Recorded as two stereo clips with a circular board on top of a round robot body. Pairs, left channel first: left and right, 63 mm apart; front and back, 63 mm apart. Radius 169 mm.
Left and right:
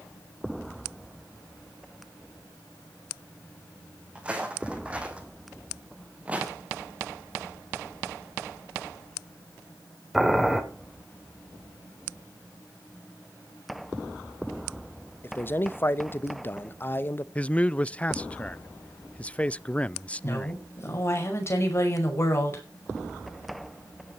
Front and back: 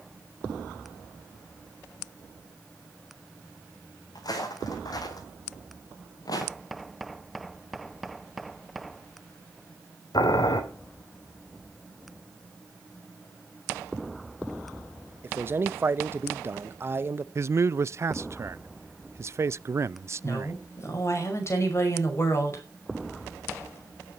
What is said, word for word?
If there's any fighting to be done, I am the... His mood was taciturn, his face grim and sneering. No, no, I haven't anybody in the world.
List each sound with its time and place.
4.2 s footsteps: 15° right, 2.5 m; by 6.5 s 20° right, 1.0 m
10.1 s boiling: 5° right, 2 m
15.2 s a man speaking: 135° left, 0.9 m
17.4 s a man speaking: 155° left, 0.5 m
20.2 s a woman speaking: 45° left, 5.5 m